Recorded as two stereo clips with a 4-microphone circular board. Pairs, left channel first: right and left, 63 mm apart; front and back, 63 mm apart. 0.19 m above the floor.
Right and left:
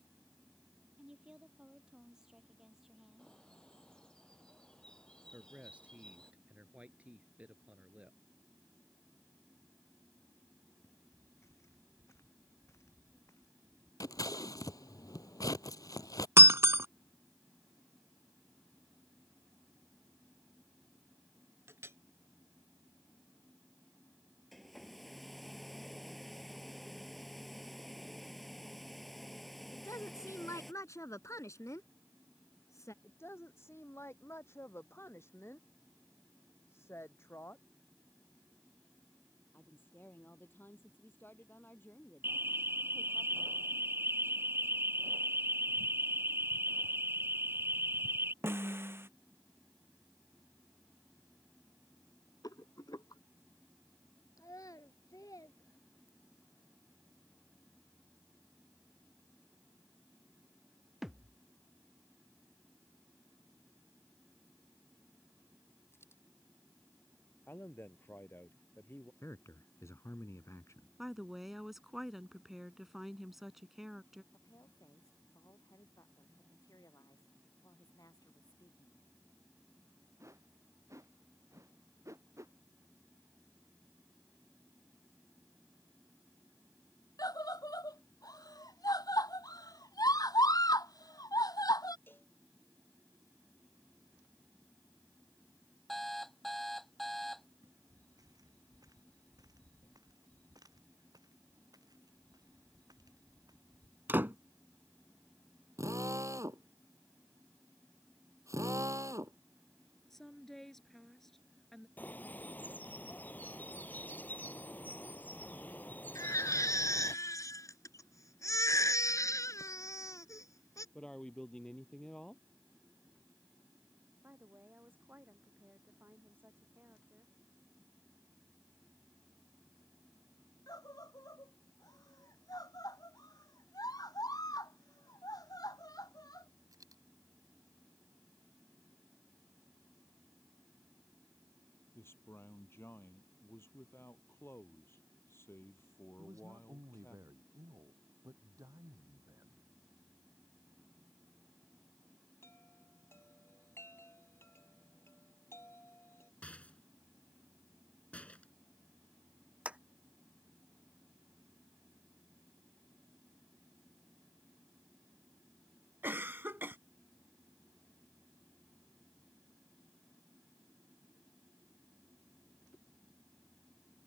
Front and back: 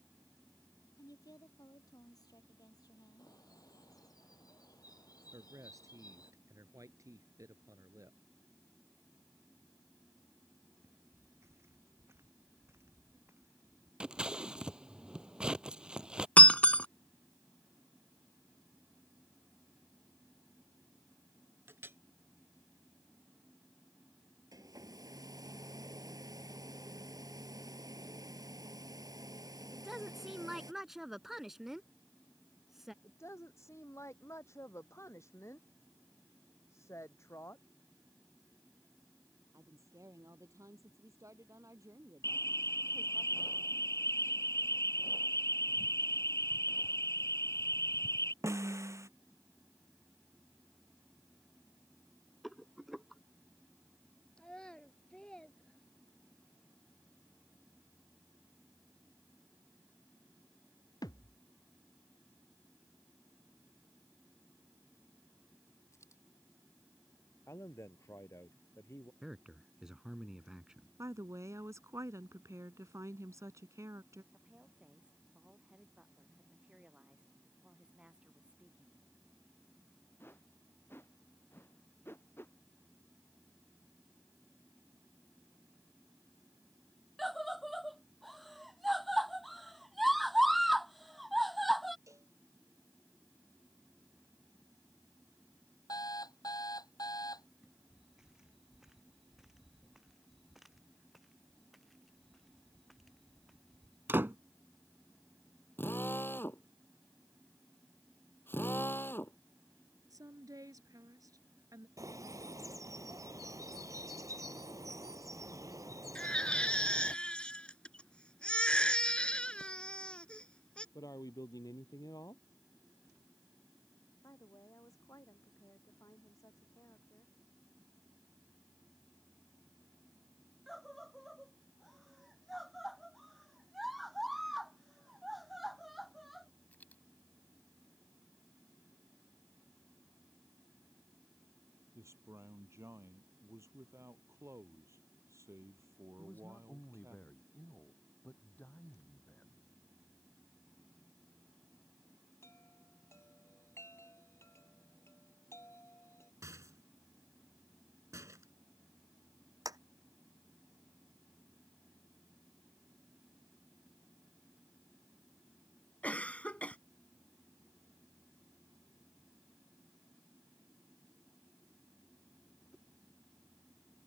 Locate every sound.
1.0 s a woman speaking: 15° left; by 3.3 s 5° left
3.2 s a bird: 15° right
5.3 s a man speaking: 155° left
10.8 s footsteps: 135° right; by 13.9 s 130° right
14.0 s scissors: 105° right
16.4 s breaking glass: 65° left
21.7 s a clink: 130° left
24.5 s a hair dryer: straight behind
29.7 s a woman speaking: 95° right
33.0 s a woman speaking: 45° right
39.5 s a woman speaking: 145° right
42.2 s an alarm: 40° left
48.4 s a snare drum: 140° left
52.4 s a rattle: 90° right
54.4 s a child speaking: 75° right
61.0 s a thud: 5° left
65.9 s a dropped coin: 45° right
67.5 s a man speaking: 40° right
69.2 s a man speaking: 105° right
71.0 s a woman speaking: 175° left
74.3 s a woman speaking: 110° right
80.2 s a whoosh: 55° left
87.2 s a scream: 90° right
92.1 s a cowbell: 145° right
95.9 s an alarm clock: 5° right
97.6 s footsteps: 100° left; by 104.0 s 85° left
104.1 s a door slam: 135° left
105.8 s a drill: 55° left
110.1 s a woman speaking: 175° right
112.0 s a bird: 150° right
116.2 s a baby crying: 75° right
121.0 s a man speaking: 15° right
124.2 s a woman speaking: 30° left
130.7 s a scream: 90° right
136.7 s a dropped coin: 65° left
141.9 s a man speaking: 140° right
146.2 s a man speaking: 60° left
152.4 s a chime: 45° right
156.4 s a rattle: 155° right
159.7 s a clap: 160° left
166.0 s a cough: 55° left
172.7 s a whoosh: 100° right